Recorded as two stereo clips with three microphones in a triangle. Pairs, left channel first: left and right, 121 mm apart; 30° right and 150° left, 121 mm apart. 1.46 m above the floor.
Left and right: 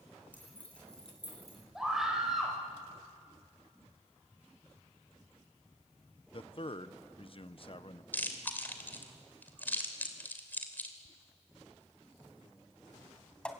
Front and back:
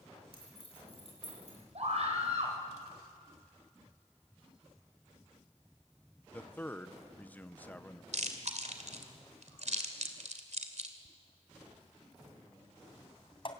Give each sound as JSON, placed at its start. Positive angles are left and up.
{"t": 0.3, "sound": "keys jangling", "azimuth_deg": 15, "distance_m": 5.0}
{"t": 1.8, "sound": "a scream", "azimuth_deg": -175, "distance_m": 7.0}
{"t": 6.3, "sound": "a man speaking", "azimuth_deg": 45, "distance_m": 1.2}
{"t": 8.1, "sound": "chewing", "azimuth_deg": 165, "distance_m": 2.5}
{"t": 11.1, "sound": "a squeak", "azimuth_deg": 10, "distance_m": 2.5}